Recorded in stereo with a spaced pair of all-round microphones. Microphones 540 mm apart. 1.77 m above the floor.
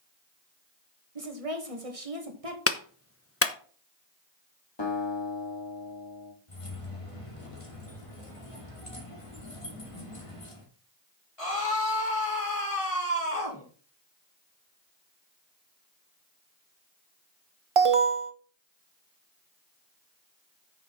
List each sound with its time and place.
1.1 s a woman speaking: 75° right (ahead or behind), 2.5 m
2.7 s a clap: 25° left (ahead or behind), 0.9 m
4.8 s a guitar: 50° left (ahead or behind), 1.9 m
6.5 s keys jangling: 70° left (ahead or behind), 2.5 m
11.4 s a scream: 70° left (ahead or behind), 4.5 m
17.8 s an alarm: 65° right (ahead or behind), 0.9 m